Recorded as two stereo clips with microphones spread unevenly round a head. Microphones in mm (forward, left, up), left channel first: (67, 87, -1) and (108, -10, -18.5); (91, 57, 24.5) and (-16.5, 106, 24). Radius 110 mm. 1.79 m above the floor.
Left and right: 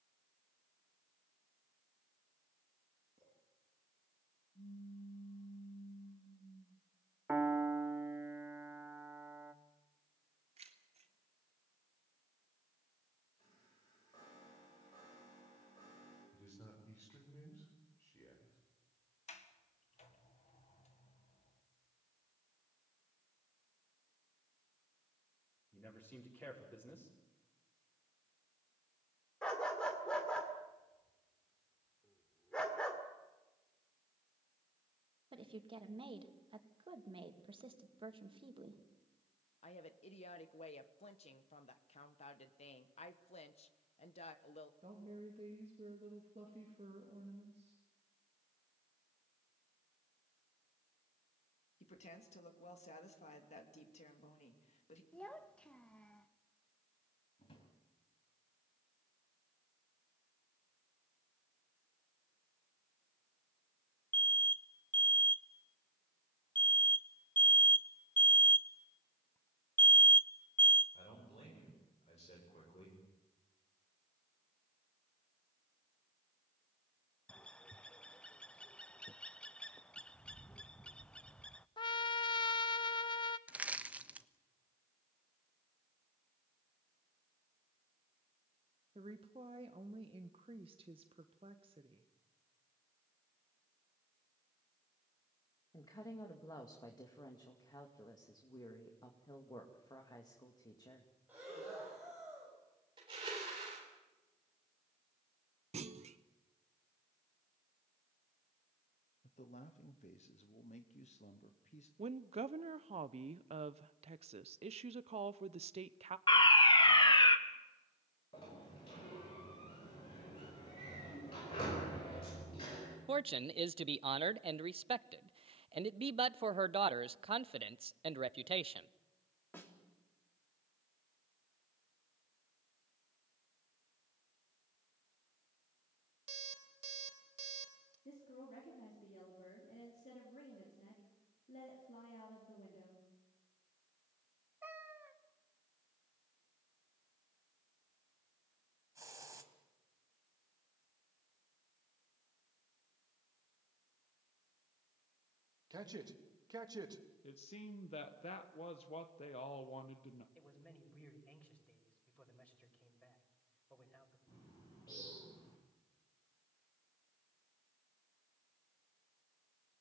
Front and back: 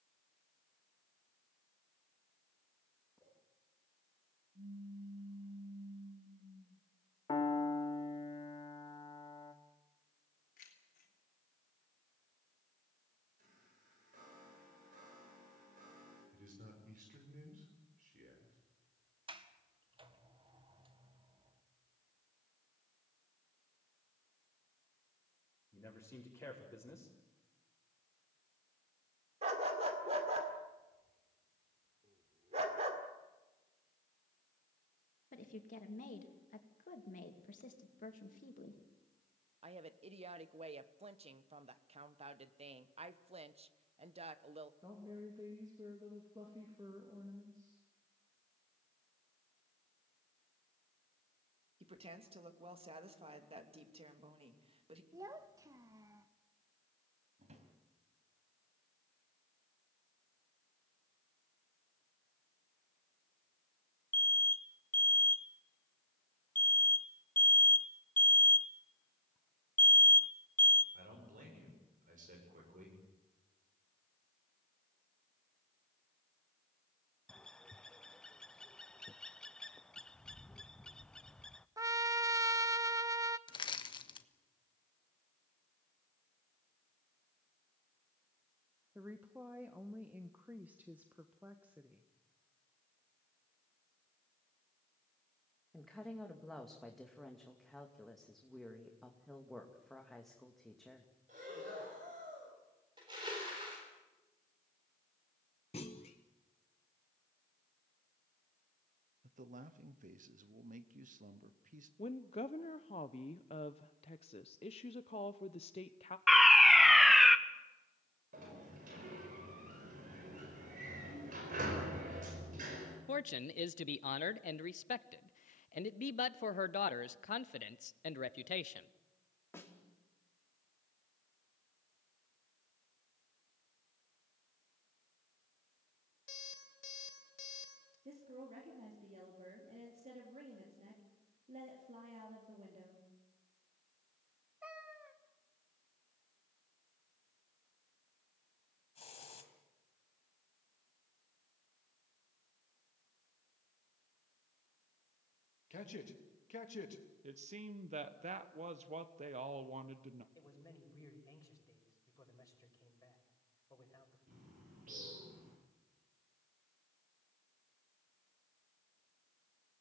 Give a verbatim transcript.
It is not Eastern news? She asked. You never seem to care for business. But if you'd get a maid, a good maid, persisted Bertram feebly. I have an idiotic way of flinching from that confounded thing. I flinch and duck a little. Don't married ladies wear little fluffy fur ornaments? He pretends to look well satisfied, that deep Teremboni, but he... Lota. I don't blame you, I said quickly. The reply only increased his perplexity. And cutting out a blouse by differential calculus is weary, uphill work for a high school teacher. But the laughing faces will make you slumber peacefully. When Governor Hobby of Texas issues a call for the state cap... Fortune is to be honored and respected, and it be but for her daughter's confidence and reputation. This girl recognized the yellow bird, and instead of wringing its neck, let it fly out of the window. Catch it! Catch it! It seemed that that was what they all wanted to know. It was many weary, anxious days before the messenger came back, but without the...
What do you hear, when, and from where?
3.2 s a clink: 120° right, 9.5 m
4.5 s a pop: 145° left, 2.5 m
7.3 s a piano: 10° left, 1.9 m
10.6 s keys jangling: 55° right, 3 m
13.4 s a chime: 175° right, 9 m
16.3 s a man speaking: 170° right, 5.5 m
19.3 s a sliding door: 110° left, 2 m
25.7 s a man speaking: 40° left, 5.5 m
29.4 s a dog barking: 175° right, 2.0 m
35.3 s a woman speaking: 30° right, 2.5 m
39.6 s a woman speaking: 125° left, 1.3 m
44.8 s a woman speaking: 130° right, 3 m
51.8 s a woman speaking: 120° left, 3 m
55.1 s a child speaking: 155° left, 1.0 m
57.4 s a drawer: 145° left, 3 m
64.1 s an alarm: 45° left, 0.9 m
70.9 s a man speaking: 170° left, 8 m
77.3 s a bird: 55° left, 0.5 m
81.8 s a trumpet: 95° left, 0.7 m
83.5 s crushing: 15° left, 1.4 m
89.0 s a woman speaking: 120° right, 1.2 m
95.7 s a woman speaking: 65° left, 2.5 m
101.3 s breathing: 150° right, 6 m
103.0 s crushing: 135° right, 4 m
105.7 s a clunk: 80° right, 1.0 m
109.2 s a man speaking: 155° left, 1.1 m
112.0 s a woman speaking: 70° right, 0.7 m
116.3 s a fire alarm: 65° left, 1.6 m
118.3 s a sliding door: 175° left, 5.5 m
123.1 s a man speaking: 30° right, 0.6 m
129.5 s a snare drum: 45° left, 4.5 m
136.3 s an alarm clock: 65° right, 3 m
138.1 s a woman speaking: 135° left, 4 m
144.6 s a cat meowing: 135° right, 1.2 m
148.9 s a hiss: 5° right, 3 m
155.7 s a man speaking: 15° right, 3 m
157.2 s a man speaking: 140° left, 1.2 m
160.3 s a man speaking: 35° left, 7 m
164.3 s a bird: straight behind, 7.5 m